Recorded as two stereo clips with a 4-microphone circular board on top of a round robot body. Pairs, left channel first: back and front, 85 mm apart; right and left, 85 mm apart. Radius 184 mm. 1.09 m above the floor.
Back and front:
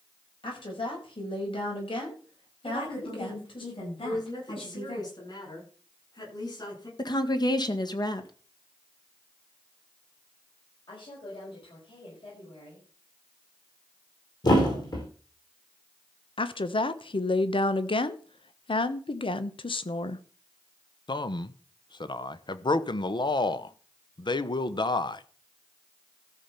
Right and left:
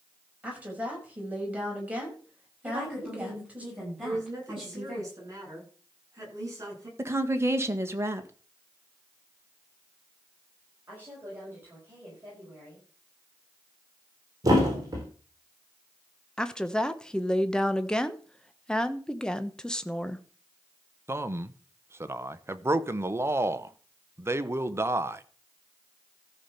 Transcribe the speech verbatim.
After that, he lay down again and began to sleep. There is nothing serious the matter. At least I think... The congregation is wrapped. I shall go down to Torquay in February. After that, he lay down again and began to snore. Some, said I, have broken the law. They will die.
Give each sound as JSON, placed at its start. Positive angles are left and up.
{"t": 0.4, "sound": "a woman speaking", "azimuth_deg": 165, "distance_m": 6.0}
{"t": 2.6, "sound": "a woman speaking", "azimuth_deg": 165, "distance_m": 8.0}
{"t": 4.0, "sound": "a woman speaking", "azimuth_deg": 140, "distance_m": 9.5}
{"t": 7.0, "sound": "a woman speaking", "azimuth_deg": 150, "distance_m": 1.8}
{"t": 10.9, "sound": "a woman speaking", "azimuth_deg": 155, "distance_m": 6.0}
{"t": 14.4, "sound": "a thud", "azimuth_deg": 140, "distance_m": 3.5}
{"t": 16.4, "sound": "a woman speaking", "azimuth_deg": -170, "distance_m": 1.0}
{"t": 21.1, "sound": "a man speaking", "azimuth_deg": 150, "distance_m": 1.0}